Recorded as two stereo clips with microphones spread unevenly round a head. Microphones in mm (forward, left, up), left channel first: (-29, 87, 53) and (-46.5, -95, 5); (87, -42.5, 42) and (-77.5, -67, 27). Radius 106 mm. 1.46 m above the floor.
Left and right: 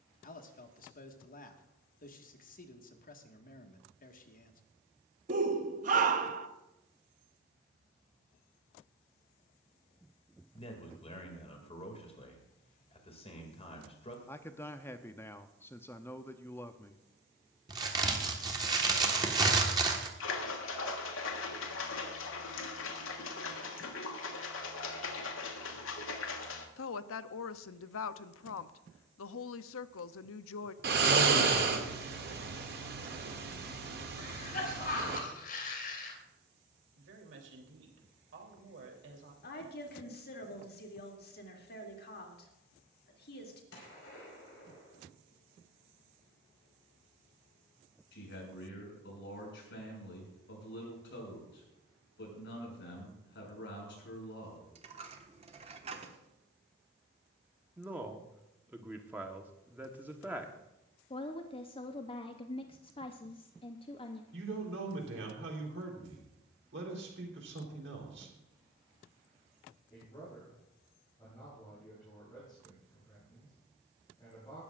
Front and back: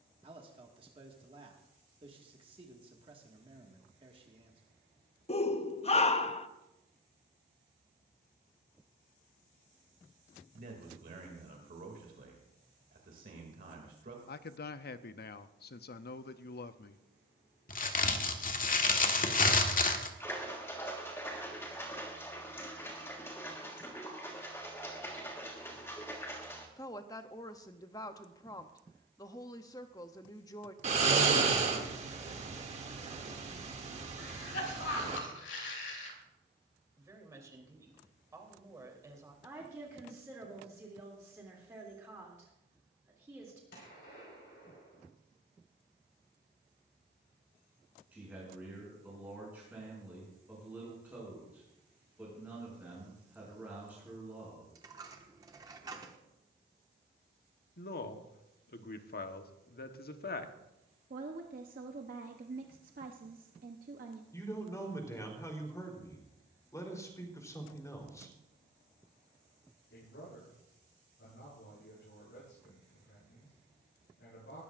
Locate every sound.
0.2 s a man speaking: 125° left, 1.7 m
5.3 s a shout: 40° right, 0.9 m
10.5 s a man speaking: 145° left, 2.5 m
14.3 s a man speaking: straight ahead, 0.6 m
17.7 s a crack: 25° right, 1.4 m
20.2 s a splash: 85° left, 1.4 m
26.8 s a woman speaking: 80° left, 0.6 m
30.8 s snoring: 125° right, 2 m
34.2 s a cough: 35° left, 3 m
37.0 s a woman speaking: 100° right, 3.5 m
39.4 s a woman speaking: 110° left, 2.5 m
43.7 s a gunshot: 45° left, 5 m
48.1 s a man speaking: 105° left, 7 m
54.8 s a dropped coin: 130° right, 1.1 m
57.8 s a man speaking: 15° right, 1.2 m
61.1 s a woman speaking: 145° left, 0.8 m
64.3 s a man speaking: 60° right, 3.5 m
69.9 s a man speaking: 10° left, 9 m